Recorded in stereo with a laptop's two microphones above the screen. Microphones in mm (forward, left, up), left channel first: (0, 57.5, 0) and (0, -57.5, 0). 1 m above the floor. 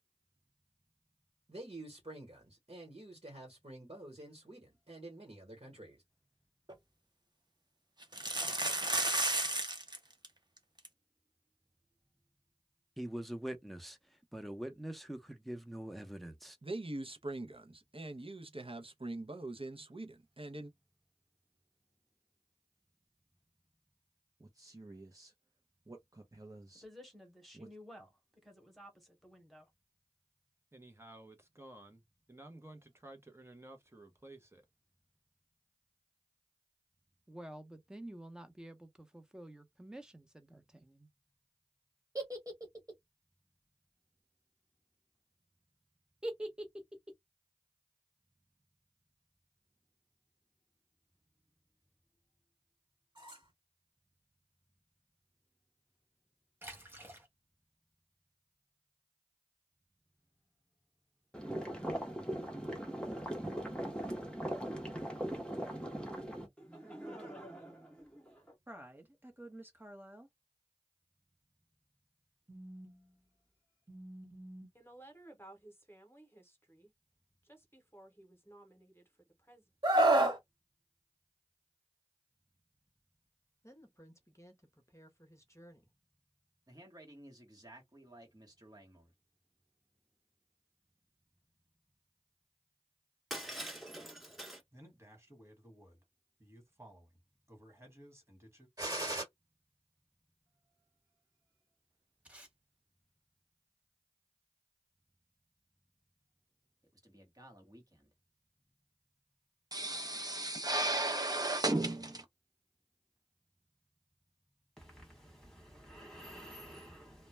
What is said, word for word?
They use spring guns and used to have spring bows in Sweden and in many other countries. He was a witness, but a witness who could give no evidence. They use spring guns and used to have spring bows in Sweden and in... What Sirius? What Capella's? The position of this she what? knew well, because it was opposite the window. Anyhow, it's gone, and I'm going to try to earn enough to replace it. Well, but then you will not be able to fulfill your commission, said D'Artagnan. Pride, echoed Miss Carlyle. In a letter about his family history, just before he was nominated for the presidency. Then the prince began to prepare for his journey. The handwriting is exactly like Mister Langmore's. Then it dashed away to the wood, the youth following, over hedges and ditches. It was to be a gala weekend.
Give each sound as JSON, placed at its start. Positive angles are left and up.
{"t": 1.5, "sound": "a man speaking", "side_deg": -65, "distance_m": 1.1}
{"t": 6.7, "sound": "crumpling", "side_deg": -40, "distance_m": 0.6}
{"t": 13.0, "sound": "a man speaking", "side_deg": 0, "distance_m": 0.6}
{"t": 16.6, "sound": "a man speaking", "side_deg": -60, "distance_m": 0.5}
{"t": 24.4, "sound": "a man speaking", "side_deg": -35, "distance_m": 0.6}
{"t": 26.8, "sound": "a woman speaking", "side_deg": 0, "distance_m": 0.9}
{"t": 30.7, "sound": "a man speaking", "side_deg": -25, "distance_m": 0.7}
{"t": 37.3, "sound": "a woman speaking", "side_deg": -5, "distance_m": 0.7}
{"t": 42.1, "sound": "a giggle", "side_deg": -35, "distance_m": 0.7}
{"t": 46.2, "sound": "a giggle", "side_deg": -10, "distance_m": 0.5}
{"t": 53.1, "sound": "a squeak", "side_deg": -45, "distance_m": 1.3}
{"t": 56.6, "sound": "a splash", "side_deg": -20, "distance_m": 0.7}
{"t": 61.3, "sound": "boiling", "side_deg": 10, "distance_m": 0.9}
{"t": 66.6, "sound": "laughter", "side_deg": 10, "distance_m": 0.8}
{"t": 68.7, "sound": "a woman speaking", "side_deg": -20, "distance_m": 1.1}
{"t": 72.5, "sound": "a phone buzzing", "side_deg": -30, "distance_m": 1.2}
{"t": 74.8, "sound": "a woman speaking", "side_deg": 20, "distance_m": 0.7}
{"t": 79.8, "sound": "a scream", "side_deg": -45, "distance_m": 1.4}
{"t": 83.6, "sound": "a woman speaking", "side_deg": 25, "distance_m": 0.8}
{"t": 86.7, "sound": "a man speaking", "side_deg": -35, "distance_m": 1.0}
{"t": 93.3, "sound": "breaking glass", "side_deg": 0, "distance_m": 1.1}
{"t": 94.7, "sound": "a man speaking", "side_deg": -25, "distance_m": 1.4}
{"t": 98.8, "sound": "a gunshot", "side_deg": -35, "distance_m": 1.3}
{"t": 102.2, "sound": "tape being pulled", "side_deg": -15, "distance_m": 1.1}
{"t": 106.8, "sound": "a man speaking", "side_deg": -35, "distance_m": 1.1}
{"t": 109.7, "sound": "a pop", "side_deg": -35, "distance_m": 0.6}
{"t": 114.8, "sound": "breathing", "side_deg": 5, "distance_m": 1.3}